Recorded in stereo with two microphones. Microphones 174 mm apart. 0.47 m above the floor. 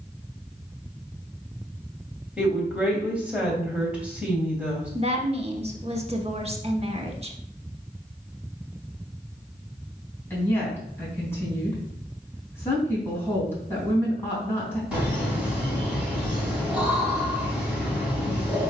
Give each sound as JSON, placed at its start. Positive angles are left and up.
{"t": 2.4, "sound": "a woman speaking", "side_deg": -5, "distance_m": 2.5}
{"t": 5.0, "sound": "a woman speaking", "side_deg": -35, "distance_m": 1.1}
{"t": 10.3, "sound": "a woman speaking", "side_deg": 15, "distance_m": 3.5}
{"t": 14.9, "sound": "laughter", "side_deg": -5, "distance_m": 3.5}